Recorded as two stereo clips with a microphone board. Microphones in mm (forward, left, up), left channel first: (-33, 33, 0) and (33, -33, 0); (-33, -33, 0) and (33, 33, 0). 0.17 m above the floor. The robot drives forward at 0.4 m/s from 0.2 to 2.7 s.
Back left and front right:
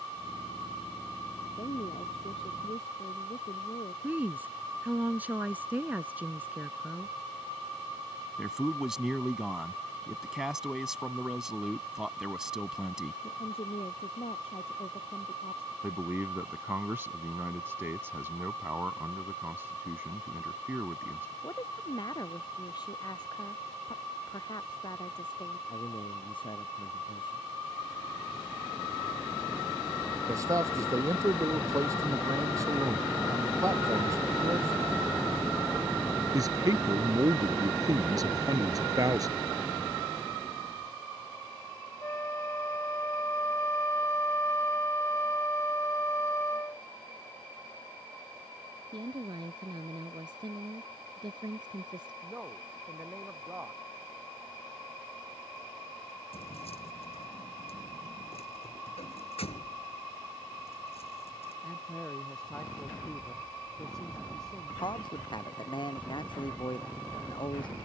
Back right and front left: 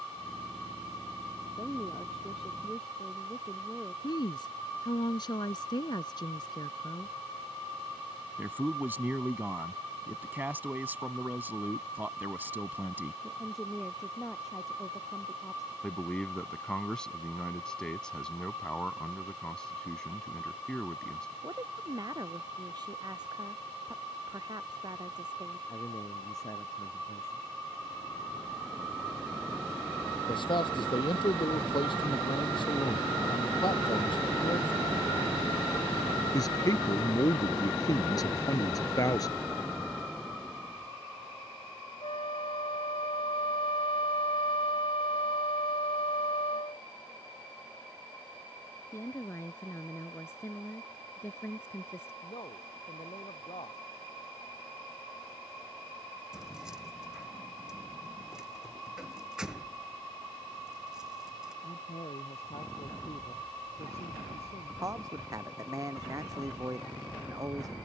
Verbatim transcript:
Tell me, Archduke, if you wish for the wicked world. Please, how long shall I stay? asked Jimmy Scarecrow. Their food was nearly gone, yet the castaways from the Resolute thought there was still plenty. The engineer did not try to overcome the obstacle. They believe that the Congress of the United States has no power under the Constitution to interfere with the incident. What is the matter with you? She asked her, per perhaps rather disdainfully. I remained in silent contemplation. As fast as they entered, they were placed in the grand saloon on the platforms prepared for them. His paper molded the opinions of hundreds of thousands. The underlying phenomena were similar, difference consistent. No, in the name of God. Aunt Mary has typhoid fever. There seems to be some. Hobbes would have it that man is naturally void of and always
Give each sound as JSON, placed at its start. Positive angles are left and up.
{"t": 1.6, "sound": "a woman speaking", "azimuth_deg": 135}
{"t": 4.0, "sound": "a woman speaking", "azimuth_deg": -115}
{"t": 8.4, "sound": "a man speaking", "azimuth_deg": 30}
{"t": 13.2, "sound": "a woman speaking", "azimuth_deg": 135}
{"t": 15.8, "sound": "a man speaking", "azimuth_deg": -65}
{"t": 21.4, "sound": "a woman speaking", "azimuth_deg": 90}
{"t": 25.7, "sound": "a man speaking", "azimuth_deg": 170}
{"t": 30.3, "sound": "a man speaking", "azimuth_deg": -100}
{"t": 36.3, "sound": "a man speaking", "azimuth_deg": -90}
{"t": 42.0, "sound": "a flute", "azimuth_deg": -160}
{"t": 48.9, "sound": "a woman speaking", "azimuth_deg": -75}
{"t": 52.2, "sound": "a man speaking", "azimuth_deg": -115}
{"t": 56.3, "sound": "keys jangling", "azimuth_deg": 130}
{"t": 61.6, "sound": "a man speaking", "azimuth_deg": -140}
{"t": 64.8, "sound": "a man speaking", "azimuth_deg": 100}